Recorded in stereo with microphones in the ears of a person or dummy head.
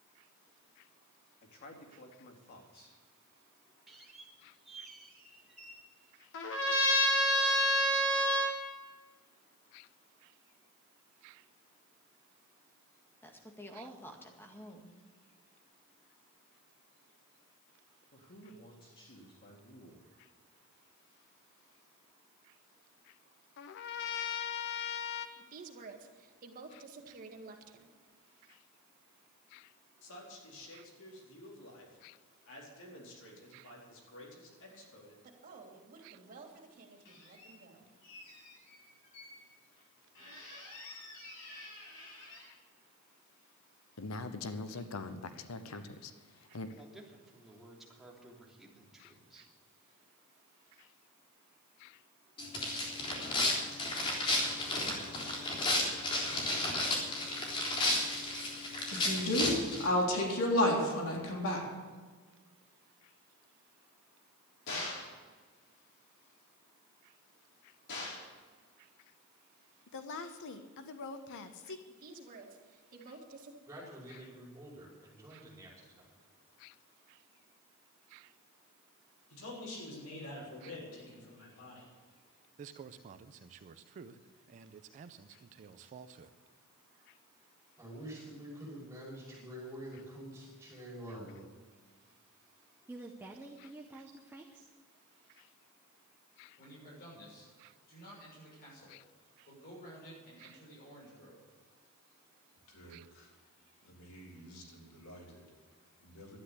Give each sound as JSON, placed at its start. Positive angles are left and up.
{"t": 1.4, "sound": "a man speaking", "side_deg": 50, "distance_m": 2.5}
{"t": 3.9, "sound": "a squeak", "side_deg": 0, "distance_m": 6.0}
{"t": 6.3, "sound": "a trumpet", "side_deg": 65, "distance_m": 1.9}
{"t": 13.2, "sound": "a woman speaking", "side_deg": 15, "distance_m": 1.9}
{"t": 18.1, "sound": "a man speaking", "side_deg": 50, "distance_m": 2.0}
{"t": 23.6, "sound": "a trumpet", "side_deg": 60, "distance_m": 0.7}
{"t": 25.4, "sound": "a woman speaking", "side_deg": -45, "distance_m": 1.9}
{"t": 30.0, "sound": "a man speaking", "side_deg": 75, "distance_m": 4.5}
{"t": 35.2, "sound": "a woman speaking", "side_deg": -45, "distance_m": 3.0}
{"t": 37.0, "sound": "a squeak", "side_deg": 70, "distance_m": 8.0}
{"t": 44.0, "sound": "a man speaking", "side_deg": 80, "distance_m": 1.0}
{"t": 46.8, "sound": "a man speaking", "side_deg": 0, "distance_m": 3.0}
{"t": 52.4, "sound": "tearing paper", "side_deg": 30, "distance_m": 3.5}
{"t": 58.9, "sound": "a woman speaking", "side_deg": 80, "distance_m": 3.5}
{"t": 64.7, "sound": "a gunshot", "side_deg": 60, "distance_m": 4.0}
{"t": 69.9, "sound": "a woman speaking", "side_deg": 65, "distance_m": 1.3}
{"t": 71.9, "sound": "a woman speaking", "side_deg": -50, "distance_m": 2.5}
{"t": 73.7, "sound": "a man speaking", "side_deg": -15, "distance_m": 5.5}
{"t": 79.3, "sound": "a man speaking", "side_deg": 80, "distance_m": 6.0}
{"t": 82.6, "sound": "a man speaking", "side_deg": -35, "distance_m": 0.7}
{"t": 87.8, "sound": "a man speaking", "side_deg": -15, "distance_m": 6.0}
{"t": 92.9, "sound": "a woman speaking", "side_deg": -5, "distance_m": 0.8}
{"t": 96.6, "sound": "a man speaking", "side_deg": 50, "distance_m": 6.0}
{"t": 102.5, "sound": "a man speaking", "side_deg": 85, "distance_m": 4.0}